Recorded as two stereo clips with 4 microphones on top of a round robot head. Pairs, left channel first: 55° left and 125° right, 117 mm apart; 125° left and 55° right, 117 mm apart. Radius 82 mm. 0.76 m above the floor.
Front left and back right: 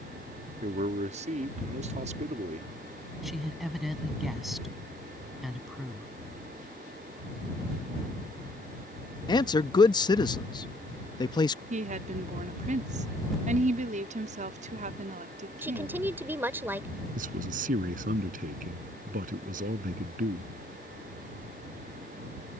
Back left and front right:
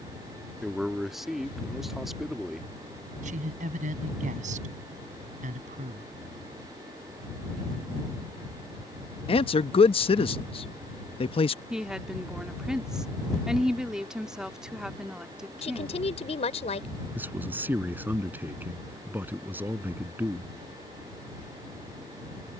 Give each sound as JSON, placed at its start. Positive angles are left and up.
{"t": 0.6, "sound": "a man speaking", "azimuth_deg": -145}
{"t": 3.2, "sound": "a woman speaking", "azimuth_deg": -35}
{"t": 9.3, "sound": "a man speaking", "azimuth_deg": 100}
{"t": 11.7, "sound": "a woman speaking", "azimuth_deg": -140}
{"t": 15.6, "sound": "a woman speaking", "azimuth_deg": 160}
{"t": 17.1, "sound": "a man speaking", "azimuth_deg": -130}